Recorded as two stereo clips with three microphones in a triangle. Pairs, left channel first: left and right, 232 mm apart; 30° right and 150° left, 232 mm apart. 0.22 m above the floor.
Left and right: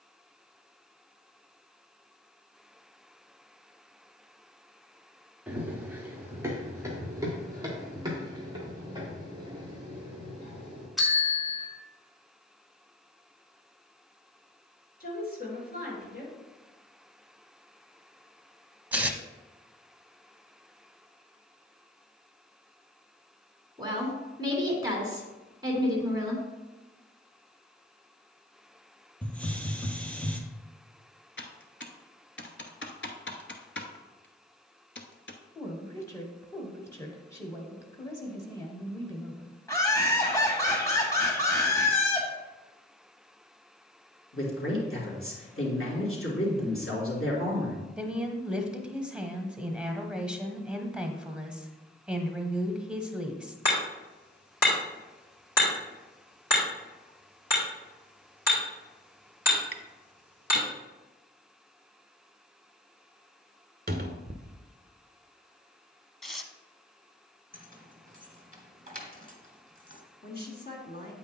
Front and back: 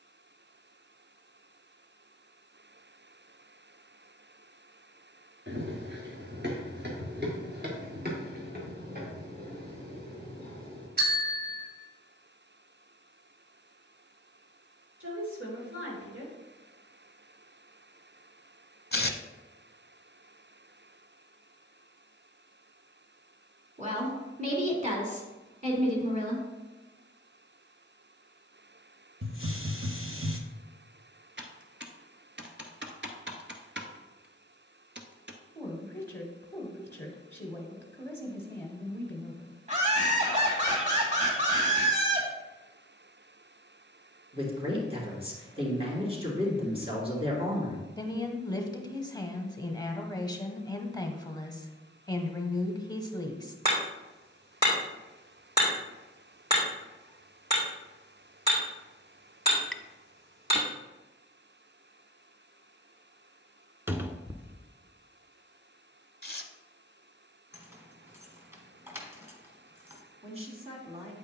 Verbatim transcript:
Johnny swim or fly, Peter? Well, maybe it does, admitted Marilla. Poor Richard, poor Richard, she wailed, caressing his hand and weeping over him. With great efforts, they managed to rid themselves of their armor. Simeon lifted his hands in adoration and thankfulness and renewed his lease. When she sat lying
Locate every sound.
5.5 s running footsteps: 175° right, 2 m; by 10.9 s 160° right, 4.5 m
11.0 s a bell: straight behind, 2.5 m
15.0 s a woman speaking: 135° left, 4 m
18.9 s tearing paper: 10° right, 0.7 m
23.8 s a woman speaking: 160° right, 2.5 m
29.2 s a hiss: 175° left, 1.1 m
31.4 s typing on a keyboard: 120° left, 0.9 m
35.5 s a woman speaking: 35° left, 1.0 m
39.7 s laughter: 150° left, 1.5 m
44.3 s a man speaking: 85° left, 3 m
48.0 s a woman speaking: 15° right, 0.9 m
53.6 s hammering: 90° left, 4 m
59.7 s tapping: 115° right, 0.7 m
63.9 s a cupboard door: 130° right, 0.7 m
66.2 s tearing paper: straight ahead, 0.7 m
67.5 s keys jangling: 130° right, 1.5 m
70.2 s a woman speaking: 95° left, 2 m